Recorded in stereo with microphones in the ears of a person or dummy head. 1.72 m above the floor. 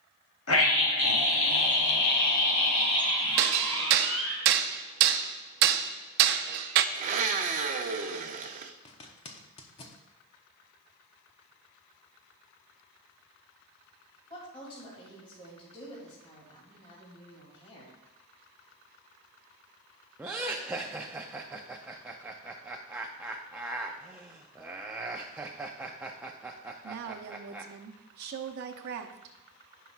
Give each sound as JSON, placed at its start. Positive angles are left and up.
{"t": 0.5, "sound": "a scream", "side_deg": 80, "distance_m": 3.5}
{"t": 3.4, "sound": "hammering", "side_deg": -55, "distance_m": 0.5}
{"t": 7.0, "sound": "a blender", "side_deg": -40, "distance_m": 0.7}
{"t": 8.8, "sound": "a zipper", "side_deg": 30, "distance_m": 0.9}
{"t": 14.3, "sound": "a woman speaking", "side_deg": 30, "distance_m": 2.5}
{"t": 20.2, "sound": "laughter", "side_deg": -5, "distance_m": 0.6}
{"t": 26.8, "sound": "a woman speaking", "side_deg": -55, "distance_m": 0.8}